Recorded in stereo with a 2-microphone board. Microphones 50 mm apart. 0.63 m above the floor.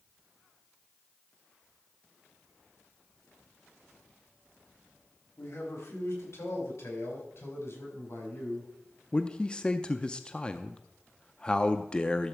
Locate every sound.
5.4 s a man speaking: 70° left (ahead or behind), 4.5 m; by 8.7 s 55° left (ahead or behind), 5 m
9.1 s a man speaking: 20° left (ahead or behind), 0.6 m